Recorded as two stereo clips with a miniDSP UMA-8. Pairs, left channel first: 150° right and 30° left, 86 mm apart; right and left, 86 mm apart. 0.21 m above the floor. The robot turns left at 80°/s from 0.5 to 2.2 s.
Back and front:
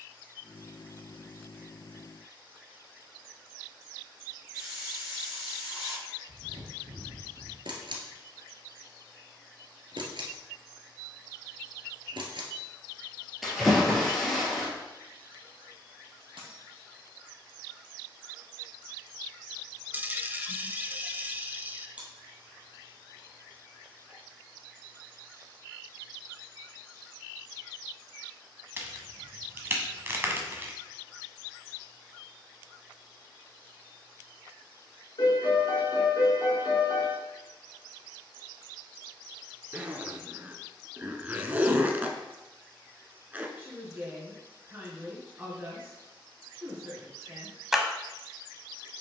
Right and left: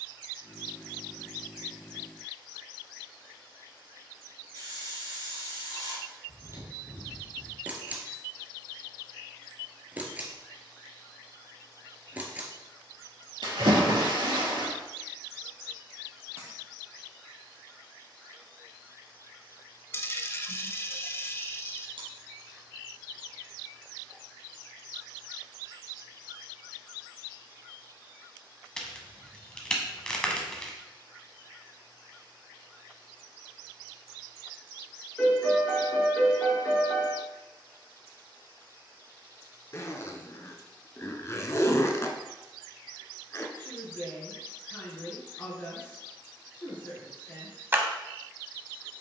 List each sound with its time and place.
4.5 s a hiss: 115° left, 3 m
6.3 s chewing: 30° left, 2 m
7.7 s a camera shutter: 20° left, 1.3 m
13.4 s a splash: 120° left, 2 m
16.4 s a dropped coin: 25° left, 2.5 m
19.9 s a dropped coin: 35° right, 0.5 m
22.0 s chewing: 105° left, 2 m
28.8 s a crack: 15° right, 1.1 m
35.2 s a piano: 170° right, 2.5 m
39.7 s a zipper: 40° right, 0.9 m
43.6 s a woman speaking: 35° right, 2 m
47.7 s a clap: 110° left, 0.8 m